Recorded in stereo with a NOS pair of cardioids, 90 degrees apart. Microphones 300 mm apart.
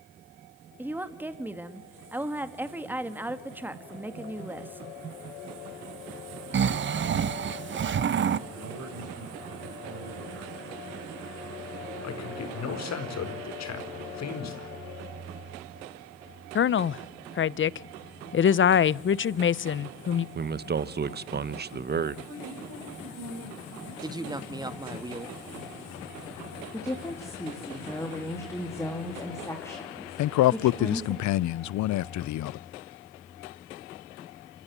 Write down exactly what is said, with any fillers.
If you won't give me them, I will have every item out of the trucks and make a new list. I can give no sense of the chap who cleans them. Colonel, cried Dick, it is I, Richard Mason, whom you... We must also expunge the bird. Did you knock me off my wheel? The different species are arranged in zones and sections. Pencroft looked at his companions, one after the other.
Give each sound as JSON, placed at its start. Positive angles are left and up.
{"t": 0.8, "sound": "a woman speaking", "azimuth_deg": -5, "distance_m": 2.0}
{"t": 6.5, "sound": "snoring", "azimuth_deg": -40, "distance_m": 0.8}
{"t": 8.5, "sound": "a man speaking", "azimuth_deg": -50, "distance_m": 8.5}
{"t": 12.0, "sound": "a man speaking", "azimuth_deg": 55, "distance_m": 4.5}
{"t": 16.6, "sound": "a woman speaking", "azimuth_deg": 40, "distance_m": 0.7}
{"t": 20.4, "sound": "a man speaking", "azimuth_deg": -30, "distance_m": 1.1}
{"t": 22.3, "sound": "a woman speaking", "azimuth_deg": -60, "distance_m": 9.0}
{"t": 24.0, "sound": "a man speaking", "azimuth_deg": -15, "distance_m": 1.8}
{"t": 26.7, "sound": "a woman speaking", "azimuth_deg": 10, "distance_m": 3.0}
{"t": 30.2, "sound": "a man speaking", "azimuth_deg": 65, "distance_m": 0.5}